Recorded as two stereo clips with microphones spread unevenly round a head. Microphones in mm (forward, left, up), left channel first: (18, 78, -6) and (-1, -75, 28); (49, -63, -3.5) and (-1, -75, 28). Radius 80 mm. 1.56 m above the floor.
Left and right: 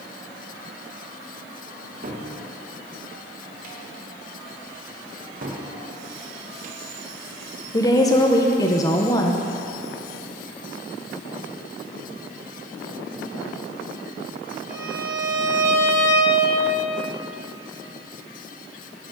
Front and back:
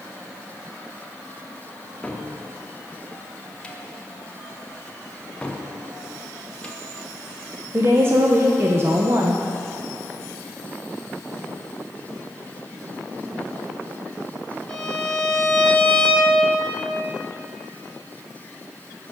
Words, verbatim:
Today's our week, it is all one.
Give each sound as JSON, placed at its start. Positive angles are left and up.
{"t": 2.0, "sound": "a cupboard door", "azimuth_deg": -70, "distance_m": 1.2}
{"t": 7.7, "sound": "a woman speaking", "azimuth_deg": 155, "distance_m": 0.8}
{"t": 14.7, "sound": "a violin", "azimuth_deg": -90, "distance_m": 1.8}